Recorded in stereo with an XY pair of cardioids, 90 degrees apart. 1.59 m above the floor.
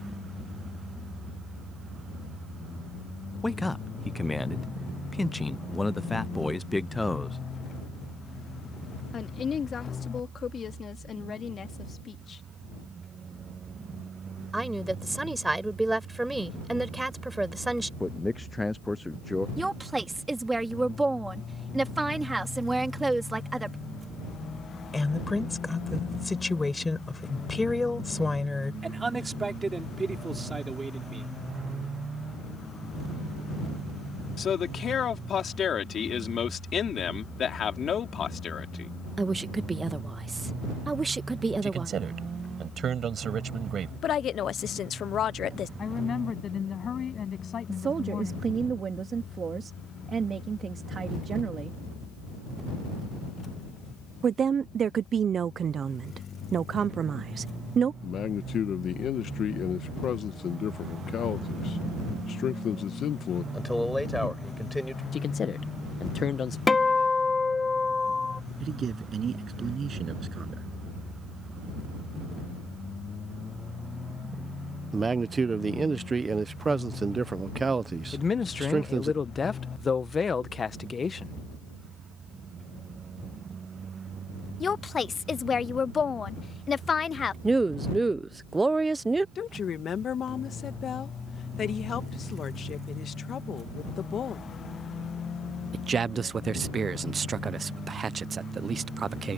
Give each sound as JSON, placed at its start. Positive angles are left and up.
{"t": 3.4, "sound": "a man speaking", "azimuth_deg": 15}
{"t": 9.1, "sound": "a woman speaking", "azimuth_deg": 50}
{"t": 14.5, "sound": "a woman speaking", "azimuth_deg": -15}
{"t": 18.0, "sound": "a man speaking", "azimuth_deg": 10}
{"t": 19.6, "sound": "a woman speaking", "azimuth_deg": -20}
{"t": 24.9, "sound": "a woman speaking", "azimuth_deg": 20}
{"t": 28.8, "sound": "a man speaking", "azimuth_deg": -30}
{"t": 34.4, "sound": "a man speaking", "azimuth_deg": 55}
{"t": 39.2, "sound": "a woman speaking", "azimuth_deg": -30}
{"t": 41.6, "sound": "a man speaking", "azimuth_deg": -65}
{"t": 44.0, "sound": "a woman speaking", "azimuth_deg": 65}
{"t": 45.8, "sound": "a woman speaking", "azimuth_deg": 55}
{"t": 47.7, "sound": "a woman speaking", "azimuth_deg": -50}
{"t": 54.2, "sound": "a woman speaking", "azimuth_deg": -55}
{"t": 58.0, "sound": "a man speaking", "azimuth_deg": 65}
{"t": 63.5, "sound": "a man speaking", "azimuth_deg": 5}
{"t": 65.1, "sound": "a man speaking", "azimuth_deg": 55}
{"t": 66.7, "sound": "a guitar", "azimuth_deg": 25}
{"t": 68.6, "sound": "a man speaking", "azimuth_deg": -60}
{"t": 74.9, "sound": "a man speaking", "azimuth_deg": -35}
{"t": 78.1, "sound": "a man speaking", "azimuth_deg": 40}
{"t": 84.6, "sound": "a woman speaking", "azimuth_deg": 40}
{"t": 87.4, "sound": "a woman speaking", "azimuth_deg": -25}
{"t": 89.3, "sound": "a woman speaking", "azimuth_deg": 60}
{"t": 95.7, "sound": "a man speaking", "azimuth_deg": -50}